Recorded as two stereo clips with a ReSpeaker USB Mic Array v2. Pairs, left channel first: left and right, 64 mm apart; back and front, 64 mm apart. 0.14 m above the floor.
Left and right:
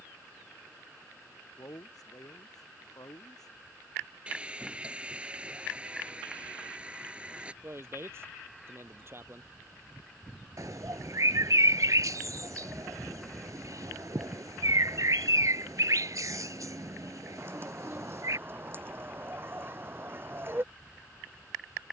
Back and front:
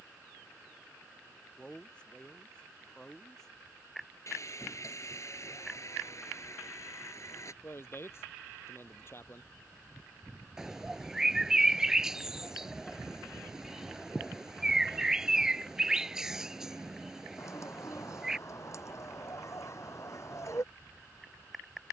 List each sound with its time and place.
1.6 s a man speaking: 105° left; by 3.6 s 95° left
4.3 s sawing: 160° right
7.6 s a man speaking: 135° right
10.6 s a bird: 80° right
17.4 s a bird: 140° right